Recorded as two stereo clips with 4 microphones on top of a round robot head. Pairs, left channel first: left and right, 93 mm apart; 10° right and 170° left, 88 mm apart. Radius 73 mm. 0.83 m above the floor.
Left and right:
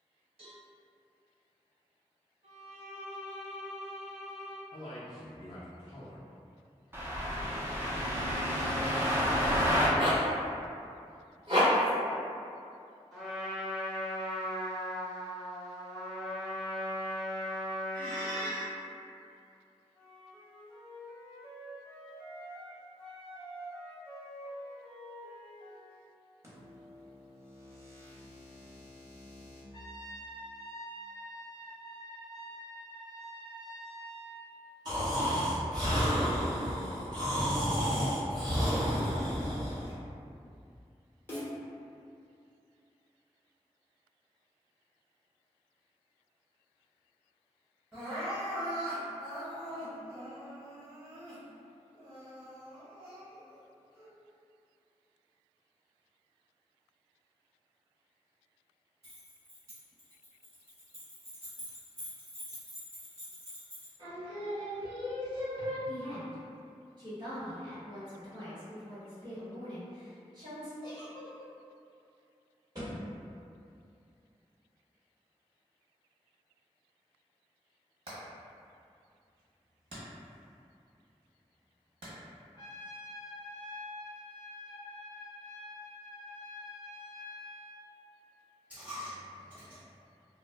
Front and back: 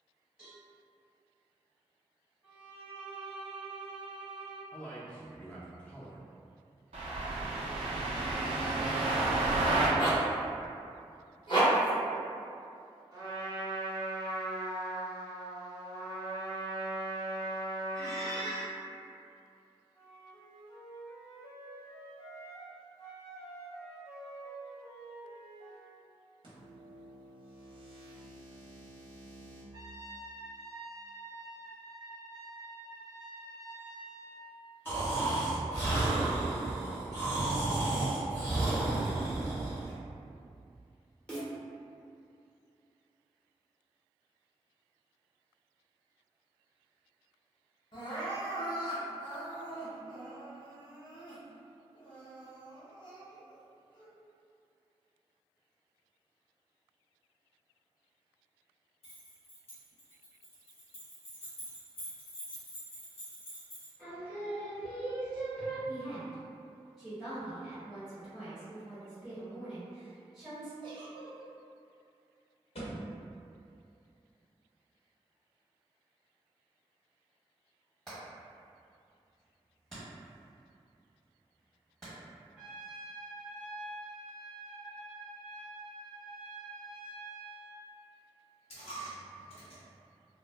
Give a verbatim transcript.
I like you have color. She thought he had once or twice before this fatal morning, shown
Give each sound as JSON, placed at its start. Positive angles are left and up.
{"t": 0.4, "sound": "a cowbell", "azimuth_deg": -105, "distance_m": 1.2}
{"t": 2.4, "sound": "a violin", "azimuth_deg": -105, "distance_m": 1.3}
{"t": 4.7, "sound": "a man speaking", "azimuth_deg": 65, "distance_m": 0.6}
{"t": 6.9, "sound": "a bird", "azimuth_deg": -155, "distance_m": 0.6}
{"t": 10.0, "sound": "a zipper", "azimuth_deg": -45, "distance_m": 0.5}
{"t": 13.1, "sound": "a trumpet", "azimuth_deg": 180, "distance_m": 1.0}
{"t": 17.9, "sound": "a squeak", "azimuth_deg": -100, "distance_m": 1.4}
{"t": 19.9, "sound": "a flute", "azimuth_deg": 0, "distance_m": 1.2}
{"t": 26.4, "sound": "a microwave", "azimuth_deg": -150, "distance_m": 0.9}
{"t": 29.7, "sound": "a trumpet", "azimuth_deg": 130, "distance_m": 0.6}
{"t": 34.9, "sound": "snoring", "azimuth_deg": -70, "distance_m": 1.3}
{"t": 41.3, "sound": "a snare drum", "azimuth_deg": 55, "distance_m": 0.9}
{"t": 47.9, "sound": "crying", "azimuth_deg": -15, "distance_m": 1.2}
{"t": 59.0, "sound": "keys jangling", "azimuth_deg": -25, "distance_m": 1.1}
{"t": 64.0, "sound": "singing", "azimuth_deg": -80, "distance_m": 1.3}
{"t": 65.9, "sound": "a woman speaking", "azimuth_deg": -105, "distance_m": 1.4}
{"t": 70.8, "sound": "a giggle", "azimuth_deg": 140, "distance_m": 0.6}
{"t": 72.8, "sound": "a thud", "azimuth_deg": -30, "distance_m": 0.9}
{"t": 78.1, "sound": "hammering", "azimuth_deg": -95, "distance_m": 1.2}
{"t": 82.6, "sound": "a trumpet", "azimuth_deg": 95, "distance_m": 1.2}
{"t": 88.7, "sound": "a dropped coin", "azimuth_deg": -10, "distance_m": 0.8}